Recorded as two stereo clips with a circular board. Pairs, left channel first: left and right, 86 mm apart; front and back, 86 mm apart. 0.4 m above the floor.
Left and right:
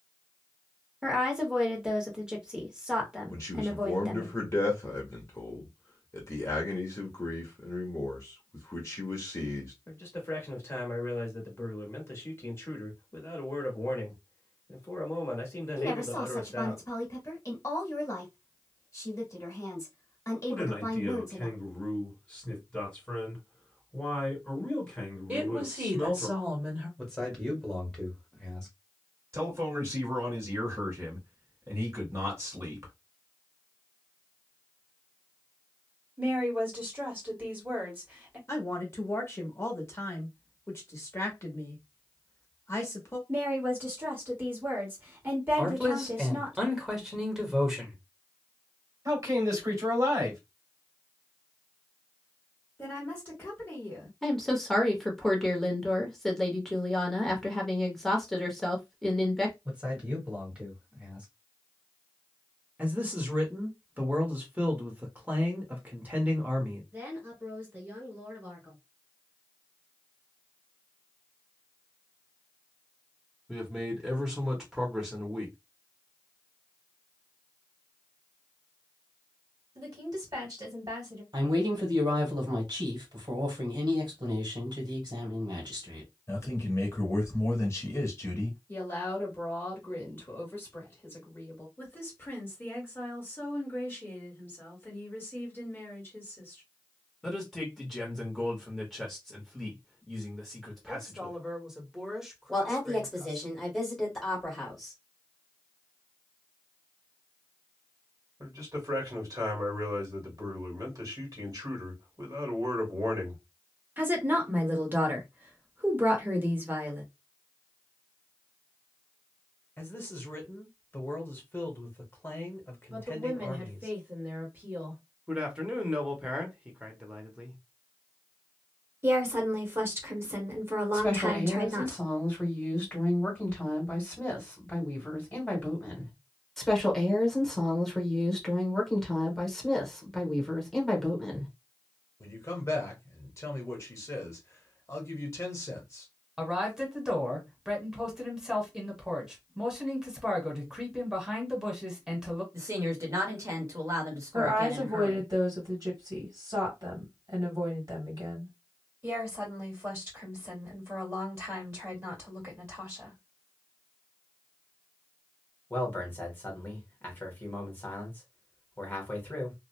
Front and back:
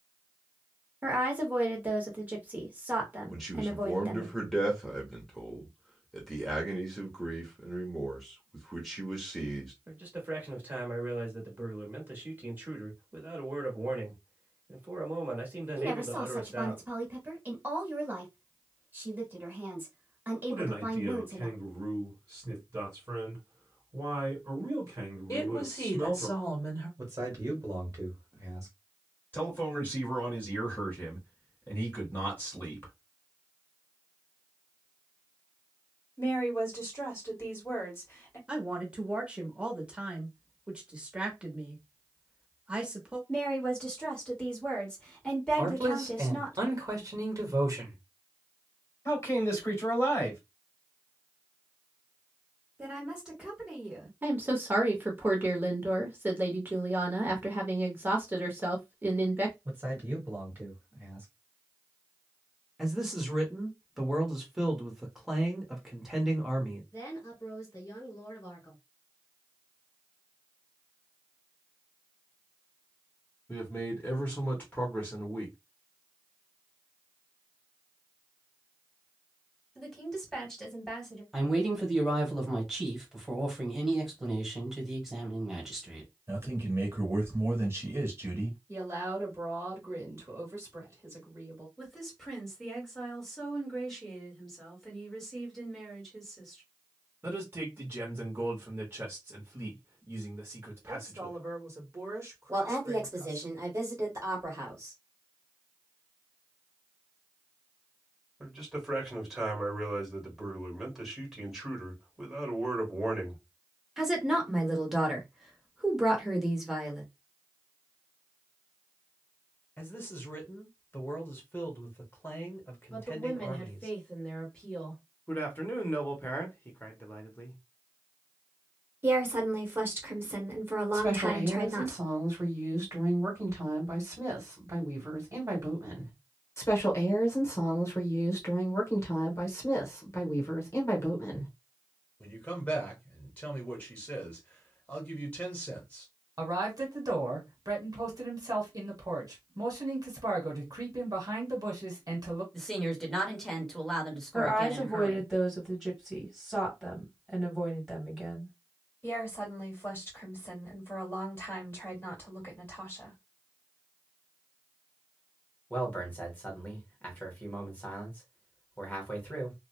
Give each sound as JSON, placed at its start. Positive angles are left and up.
{"t": 1.0, "sound": "a woman speaking", "azimuth_deg": -155, "distance_m": 0.9}
{"t": 3.3, "sound": "a man speaking", "azimuth_deg": 85, "distance_m": 0.9}
{"t": 9.9, "sound": "a man speaking", "azimuth_deg": 125, "distance_m": 1.1}
{"t": 15.8, "sound": "a woman speaking", "azimuth_deg": 125, "distance_m": 1.3}
{"t": 20.5, "sound": "a man speaking", "azimuth_deg": 155, "distance_m": 1.8}
{"t": 25.3, "sound": "a woman speaking", "azimuth_deg": -25, "distance_m": 1.2}
{"t": 27.0, "sound": "a man speaking", "azimuth_deg": 170, "distance_m": 1.5}
{"t": 29.3, "sound": "a man speaking", "azimuth_deg": -55, "distance_m": 1.8}
{"t": 36.2, "sound": "a woman speaking", "azimuth_deg": -35, "distance_m": 1.5}
{"t": 38.5, "sound": "a woman speaking", "azimuth_deg": 115, "distance_m": 0.9}
{"t": 43.3, "sound": "a woman speaking", "azimuth_deg": -60, "distance_m": 1.3}
{"t": 45.6, "sound": "a man speaking", "azimuth_deg": -170, "distance_m": 1.1}
{"t": 49.0, "sound": "a man speaking", "azimuth_deg": -50, "distance_m": 1.5}
{"t": 52.8, "sound": "a woman speaking", "azimuth_deg": 115, "distance_m": 1.2}
{"t": 54.2, "sound": "a woman speaking", "azimuth_deg": 170, "distance_m": 0.9}
{"t": 59.6, "sound": "a man speaking", "azimuth_deg": -150, "distance_m": 1.5}
{"t": 62.8, "sound": "a man speaking", "azimuth_deg": -100, "distance_m": 0.9}
{"t": 66.9, "sound": "a woman speaking", "azimuth_deg": -25, "distance_m": 1.6}
{"t": 73.5, "sound": "a man speaking", "azimuth_deg": -20, "distance_m": 0.8}
{"t": 79.8, "sound": "a woman speaking", "azimuth_deg": -85, "distance_m": 1.8}
{"t": 81.3, "sound": "a woman speaking", "azimuth_deg": -95, "distance_m": 1.5}
{"t": 86.3, "sound": "a man speaking", "azimuth_deg": 130, "distance_m": 1.2}
{"t": 88.7, "sound": "a woman speaking", "azimuth_deg": 140, "distance_m": 1.4}
{"t": 91.8, "sound": "a woman speaking", "azimuth_deg": 80, "distance_m": 1.5}
{"t": 97.2, "sound": "a man speaking", "azimuth_deg": 175, "distance_m": 0.8}
{"t": 100.9, "sound": "a woman speaking", "azimuth_deg": -170, "distance_m": 1.0}
{"t": 102.5, "sound": "a woman speaking", "azimuth_deg": 175, "distance_m": 1.3}
{"t": 108.4, "sound": "a man speaking", "azimuth_deg": -95, "distance_m": 1.4}
{"t": 114.0, "sound": "a woman speaking", "azimuth_deg": -100, "distance_m": 0.8}
{"t": 119.8, "sound": "a man speaking", "azimuth_deg": 45, "distance_m": 1.0}
{"t": 122.9, "sound": "a woman speaking", "azimuth_deg": -60, "distance_m": 1.1}
{"t": 125.3, "sound": "a man speaking", "azimuth_deg": -30, "distance_m": 0.8}
{"t": 129.0, "sound": "a woman speaking", "azimuth_deg": -130, "distance_m": 0.9}
{"t": 130.9, "sound": "a woman speaking", "azimuth_deg": 160, "distance_m": 1.7}
{"t": 136.6, "sound": "a woman speaking", "azimuth_deg": 5, "distance_m": 1.0}
{"t": 142.2, "sound": "a man speaking", "azimuth_deg": 65, "distance_m": 1.0}
{"t": 146.4, "sound": "a man speaking", "azimuth_deg": -170, "distance_m": 1.2}
{"t": 152.5, "sound": "a woman speaking", "azimuth_deg": -85, "distance_m": 1.0}
{"t": 154.3, "sound": "a woman speaking", "azimuth_deg": -90, "distance_m": 1.8}
{"t": 159.0, "sound": "a woman speaking", "azimuth_deg": -45, "distance_m": 1.7}
{"t": 165.7, "sound": "a man speaking", "azimuth_deg": 50, "distance_m": 1.2}